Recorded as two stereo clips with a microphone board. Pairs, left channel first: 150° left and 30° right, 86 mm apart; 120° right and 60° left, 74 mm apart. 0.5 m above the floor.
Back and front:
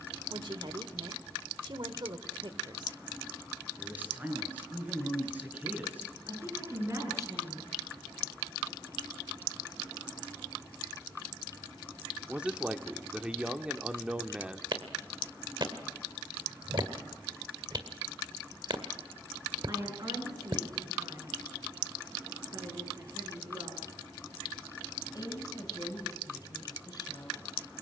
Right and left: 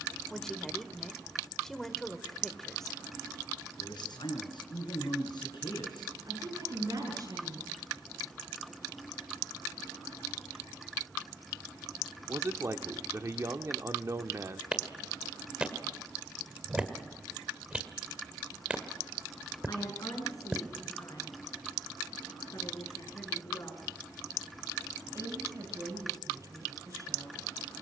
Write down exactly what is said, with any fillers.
When she had eaten it, she went to look at pictures. There's silence even among the cicadas. I think something bad is happening. Was it likely that a young and unknown man I am unseen inside, but it is for him as well. Age has been with me since the show.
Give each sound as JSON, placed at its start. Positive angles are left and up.
{"t": 0.3, "sound": "a woman speaking", "azimuth_deg": -35, "distance_m": 1.5}
{"t": 3.8, "sound": "a man speaking", "azimuth_deg": -100, "distance_m": 6.0}
{"t": 6.3, "sound": "a woman speaking", "azimuth_deg": 30, "distance_m": 7.5}
{"t": 12.3, "sound": "a man speaking", "azimuth_deg": 45, "distance_m": 0.8}
{"t": 14.7, "sound": "a clap", "azimuth_deg": -15, "distance_m": 1.7}
{"t": 19.7, "sound": "a woman speaking", "azimuth_deg": -75, "distance_m": 7.5}
{"t": 25.1, "sound": "a woman speaking", "azimuth_deg": 105, "distance_m": 5.5}